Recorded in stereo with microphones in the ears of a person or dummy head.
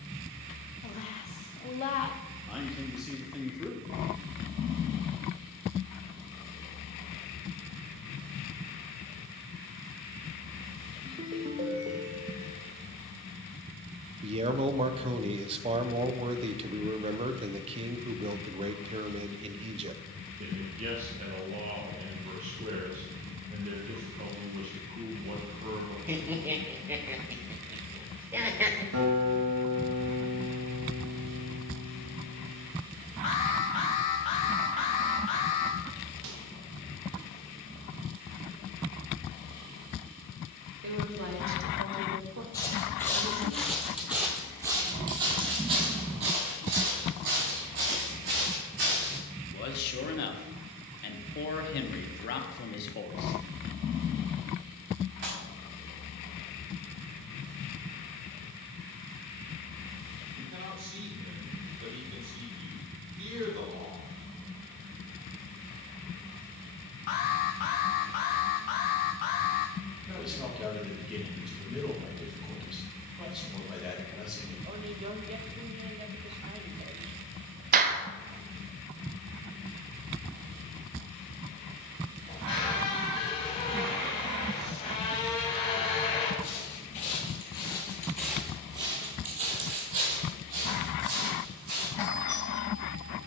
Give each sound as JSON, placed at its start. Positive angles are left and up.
{"t": 0.8, "sound": "a woman speaking", "side_deg": 35, "distance_m": 0.9}
{"t": 2.5, "sound": "a man speaking", "side_deg": 0, "distance_m": 0.6}
{"t": 11.1, "sound": "a ringtone", "side_deg": -20, "distance_m": 0.7}
{"t": 14.2, "sound": "a man speaking", "side_deg": -30, "distance_m": 0.6}
{"t": 20.4, "sound": "a man speaking", "side_deg": -35, "distance_m": 1.1}
{"t": 26.1, "sound": "laughter", "side_deg": -10, "distance_m": 1.0}
{"t": 28.9, "sound": "a guitar", "side_deg": -80, "distance_m": 1.6}
{"t": 33.2, "sound": "an alarm", "side_deg": 30, "distance_m": 0.7}
{"t": 36.2, "sound": "a microwave", "side_deg": -60, "distance_m": 1.1}
{"t": 40.8, "sound": "a woman speaking", "side_deg": -65, "distance_m": 1.2}
{"t": 42.5, "sound": "footsteps", "side_deg": 20, "distance_m": 1.9}
{"t": 49.4, "sound": "a man speaking", "side_deg": 55, "distance_m": 1.2}
{"t": 55.2, "sound": "a pop", "side_deg": -50, "distance_m": 1.5}
{"t": 60.3, "sound": "a man speaking", "side_deg": -70, "distance_m": 3.5}
{"t": 67.1, "sound": "an alarm", "side_deg": 40, "distance_m": 0.6}
{"t": 70.0, "sound": "a man speaking", "side_deg": -5, "distance_m": 2.0}
{"t": 74.6, "sound": "a woman speaking", "side_deg": -30, "distance_m": 0.7}
{"t": 77.7, "sound": "a clap", "side_deg": -45, "distance_m": 0.7}
{"t": 82.3, "sound": "a squeak", "side_deg": 25, "distance_m": 2.0}
{"t": 86.4, "sound": "footsteps", "side_deg": 55, "distance_m": 2.5}
{"t": 92.0, "sound": "a doorbell", "side_deg": 10, "distance_m": 1.5}